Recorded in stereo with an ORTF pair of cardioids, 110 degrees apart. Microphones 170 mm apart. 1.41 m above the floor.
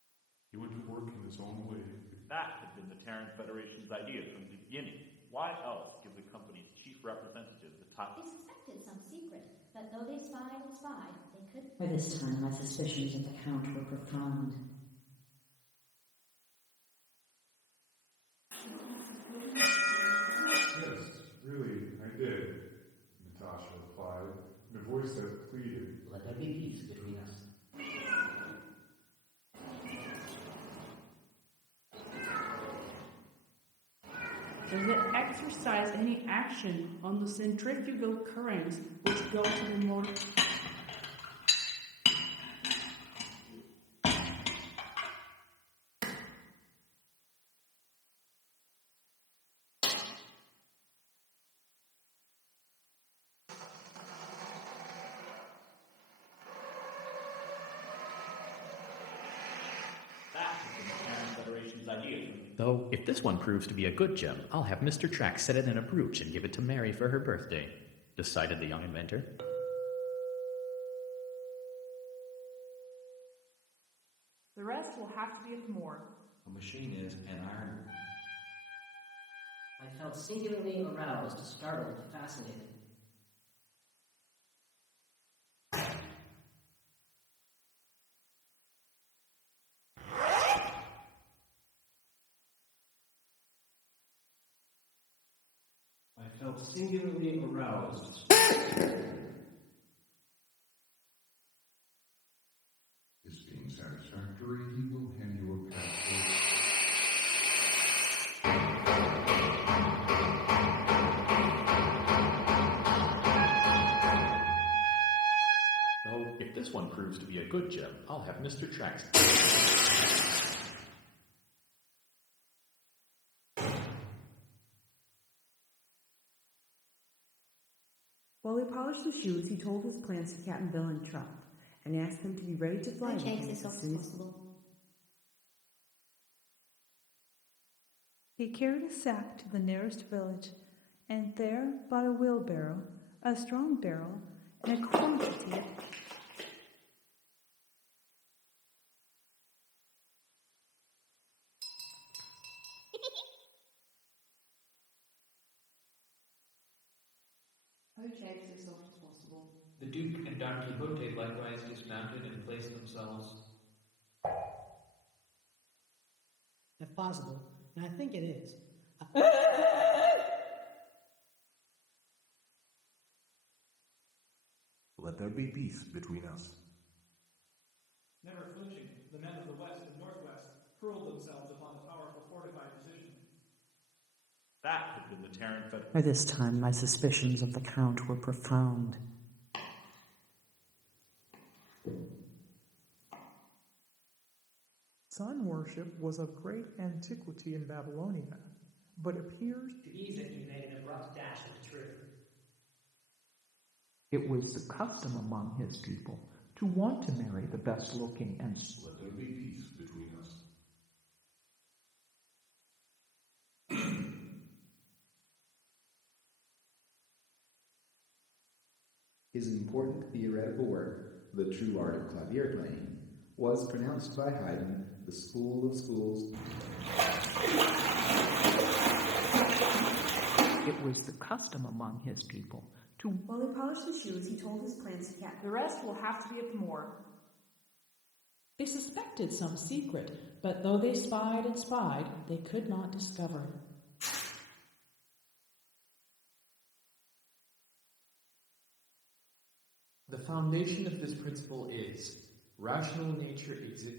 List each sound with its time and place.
0.5 s a man speaking: 60° left, 2 m
2.3 s a man speaking: 10° left, 1.6 m
8.2 s a woman speaking: 5° right, 3.5 m
11.8 s a woman speaking: 30° left, 1.8 m
18.5 s a chime: 10° left, 3.5 m
20.7 s a man speaking: 60° right, 2 m
26.1 s a man speaking: 30° right, 5.5 m
27.7 s a cat meowing: 60° right, 4.5 m
34.7 s a woman speaking: 45° right, 1.4 m
39.1 s a clink: 40° left, 1.3 m
46.0 s a clap: 55° right, 2 m
49.8 s a snare drum: 30° left, 2.5 m
53.5 s sawing: 70° right, 1.4 m
60.3 s a man speaking: 45° left, 2.5 m
62.6 s a man speaking: 70° left, 0.6 m
69.4 s a clink: 45° right, 1.0 m
74.6 s a woman speaking: 15° right, 1.5 m
76.5 s a man speaking: 35° left, 2.5 m
77.9 s a trumpet: 30° left, 4 m
79.8 s a man speaking: 5° right, 5 m
85.7 s knocking: 20° left, 2.5 m
90.0 s a zipper: 45° right, 0.9 m
96.2 s a man speaking: 40° left, 3 m
98.3 s a drill: 50° left, 0.9 m
103.2 s a man speaking: 65° left, 3.5 m
105.7 s a hiss: 25° left, 1.8 m
108.4 s hammering: 65° left, 1.3 m
113.3 s a trumpet: 65° right, 1.0 m
116.0 s a man speaking: 25° left, 1.4 m
119.1 s breaking glass: 50° left, 2 m
123.6 s a gunshot: 55° right, 4 m
128.4 s a woman speaking: 15° left, 0.8 m
133.0 s a woman speaking: 40° left, 1.7 m
138.4 s a woman speaking: 60° left, 0.7 m
144.6 s running footsteps: 5° left, 5.5 m
151.6 s a bell: 65° right, 1.4 m
152.9 s a giggle: 30° right, 0.5 m
158.0 s a woman speaking: 35° right, 2.5 m
159.8 s a man speaking: 40° left, 3.5 m
164.2 s dishes clattering: 25° right, 4.5 m
166.8 s a man speaking: 45° right, 0.9 m
169.2 s a scream: 40° left, 0.8 m
175.0 s a man speaking: 15° right, 0.8 m
178.2 s a man speaking: 70° left, 1.9 m
184.6 s a man speaking: 70° left, 1.4 m
185.9 s a woman speaking: 15° right, 0.6 m
189.5 s chopping: 35° left, 2 m
195.1 s a woman speaking: 20° right, 0.7 m
199.8 s a man speaking: 70° right, 3.5 m
204.1 s a woman speaking: 10° right, 0.7 m
208.8 s a man speaking: 35° right, 3 m
213.7 s throat clearing: 35° right, 2.0 m
219.3 s a man speaking: 65° left, 1.4 m
226.3 s a splash: 40° right, 1.5 m
230.7 s a woman speaking: 10° left, 0.6 m
233.3 s a woman speaking: 15° right, 2.5 m
235.4 s a woman speaking: 15° left, 1.4 m
238.6 s a woman speaking: 35° left, 1.2 m
244.0 s tearing paper: 40° left, 3.5 m
250.1 s a man speaking: 25° right, 1.5 m